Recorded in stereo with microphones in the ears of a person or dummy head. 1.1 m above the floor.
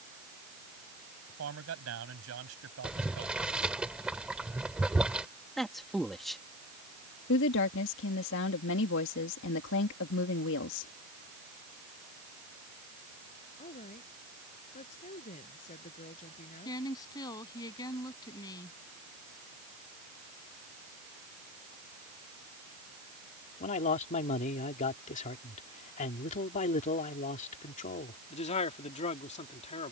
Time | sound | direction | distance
1.3 | a man speaking | 80° right | ?
2.8 | boiling | 5° right (ahead or behind) | ?
5.6 | a man speaking | centre (ahead or behind) | ?
7.3 | a woman speaking | 70° left (ahead or behind) | ?
13.6 | a woman speaking | 40° left (ahead or behind) | ?
16.6 | a woman speaking | 20° left (ahead or behind) | ?
23.6 | a man speaking | 40° left (ahead or behind) | ?
28.3 | a man speaking | 35° left (ahead or behind) | ?